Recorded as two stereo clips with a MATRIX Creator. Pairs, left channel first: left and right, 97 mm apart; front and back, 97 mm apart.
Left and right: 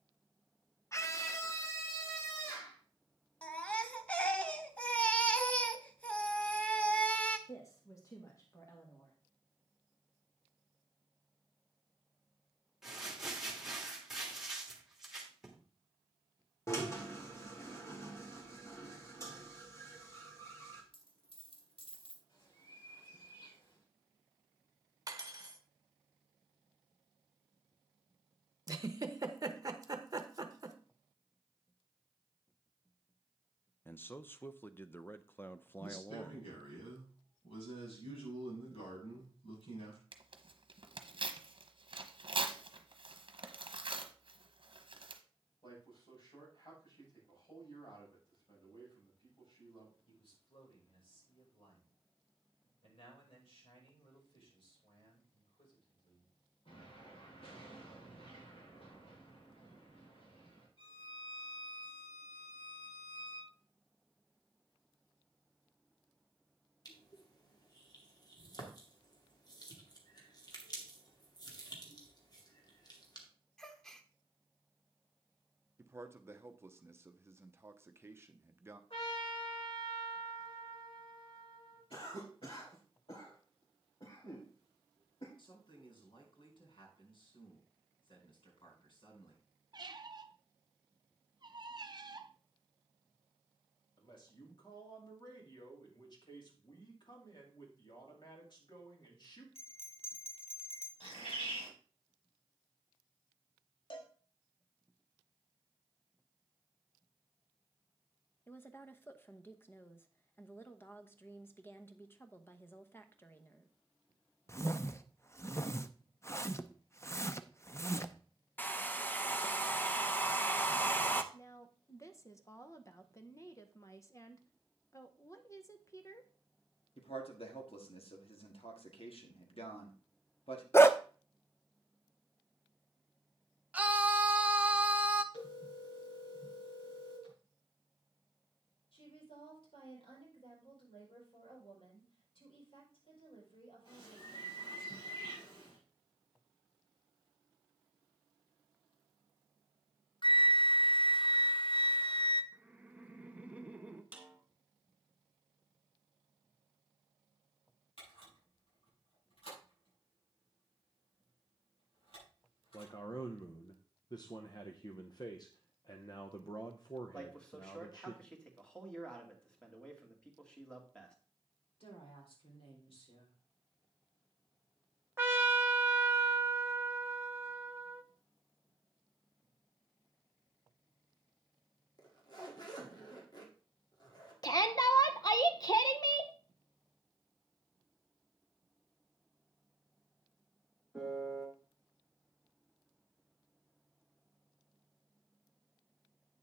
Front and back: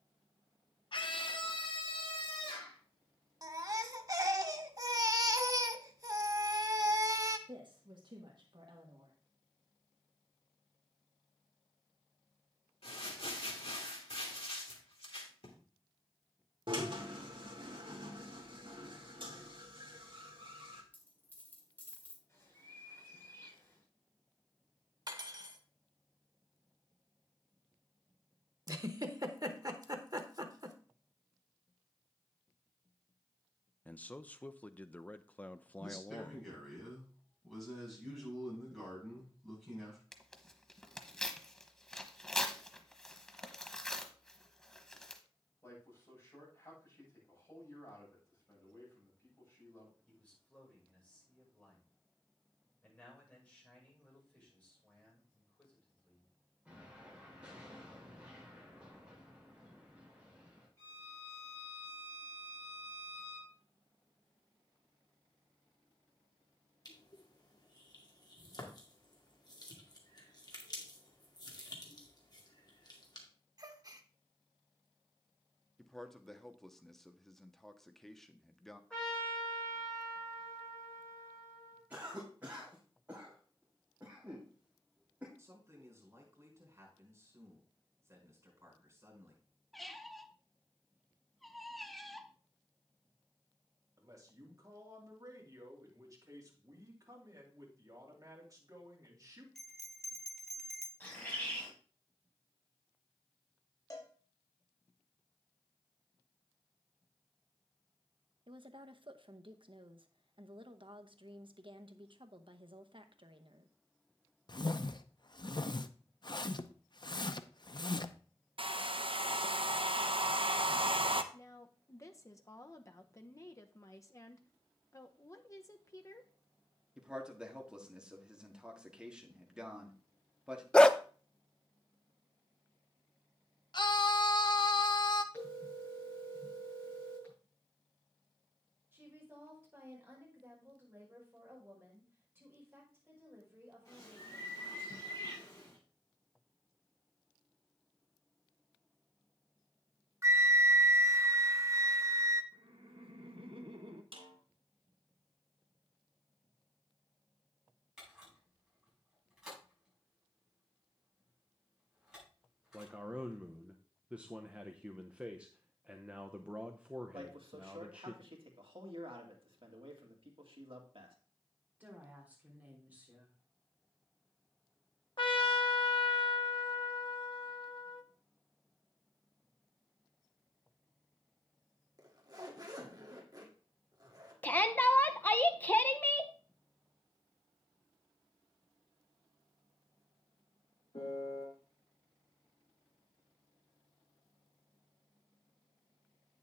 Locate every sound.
0.9 s a scream: 30° left, 0.7 m
3.4 s a baby crying: 160° left, 0.8 m
7.5 s a woman speaking: 145° left, 1.4 m
12.8 s crumpling: 5° right, 2.5 m
16.7 s a drill: 150° left, 1.9 m
20.9 s a dropped coin: 70° left, 1.8 m
22.3 s a bird: 55° left, 7.5 m
25.1 s cutlery clinking: 140° right, 1.0 m
28.7 s a giggle: 135° right, 0.9 m
33.9 s a man speaking: 55° left, 0.5 m
35.8 s a man speaking: 85° left, 6.5 m
40.1 s tearing paper: 85° right, 1.0 m
45.6 s a man speaking: 65° left, 7.5 m
50.1 s a man speaking: 75° left, 6 m
56.6 s an explosion: 100° left, 4 m
60.8 s a violin: 60° left, 5 m
66.8 s crushing: 45° left, 2 m
73.6 s a gasp: 170° left, 0.8 m
75.8 s a man speaking: 80° right, 0.8 m
78.9 s a trumpet: 80° left, 7.5 m
81.9 s a cough: 110° left, 3 m
85.4 s a man speaking: 120° left, 4.5 m
89.7 s a squeak: 90° right, 0.7 m
94.0 s a man speaking: 125° left, 3 m
99.5 s a bell: 90° left, 1.1 m
101.0 s a bird: 70° left, 4 m
103.9 s a cowbell: 55° left, 1.6 m
108.5 s a woman speaking: 155° left, 0.9 m
114.5 s a whoosh: 35° left, 0.5 m
118.6 s a hair dryer: 160° left, 0.6 m
121.3 s a woman speaking: 45° left, 0.9 m
127.0 s a man speaking: 100° left, 1.6 m
130.7 s a dog barking: 70° left, 0.5 m
133.7 s a scream: 20° right, 0.9 m
135.3 s a phone ringing: 70° left, 7 m
138.9 s a woman speaking: 110° left, 5 m
143.8 s a bird: 50° left, 4.5 m
150.2 s a flute: 120° left, 0.5 m
152.5 s laughter: 165° right, 1.1 m
154.1 s a snare drum: 165° right, 2.5 m
158.0 s a camera shutter: 95° left, 6 m
162.7 s a man speaking: 105° left, 0.7 m
167.1 s a man speaking: 170° left, 2 m
171.8 s a woman speaking: 105° left, 3.5 m
175.2 s a trumpet: 25° right, 0.9 m
182.0 s a zipper: 130° left, 1.7 m
184.4 s a shout: 65° left, 0.8 m
190.9 s a piano: straight ahead, 2.5 m